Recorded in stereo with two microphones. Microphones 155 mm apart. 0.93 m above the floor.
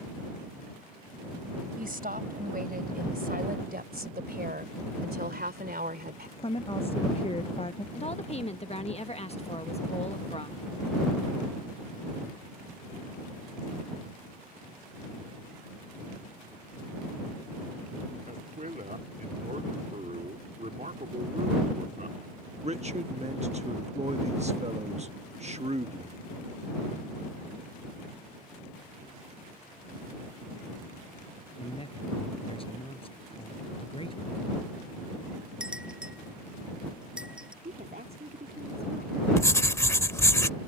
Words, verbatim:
He stopped and waited in the silent depths of the pear until half an hour had passed. Clement Austin appeared five minutes. And all the payment the brownie ever asked for was a bowl of broth. Escuela in northern Peru, remarkable ruins were found. Richard meant to employ these fellows shrewdly.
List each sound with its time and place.
1.8 s a woman speaking: 70° right (ahead or behind); by 6.3 s 80° right
6.4 s a woman speaking: 40° left (ahead or behind)
8.0 s a woman speaking: 40° left (ahead or behind)
18.3 s a man speaking: 60° right (ahead or behind)
22.6 s a man speaking: 45° right (ahead or behind)
31.6 s a man speaking: 35° left (ahead or behind)
35.6 s a bell: 5° right (ahead or behind)
37.6 s a woman speaking: 80° right
39.4 s writing: 20° left (ahead or behind)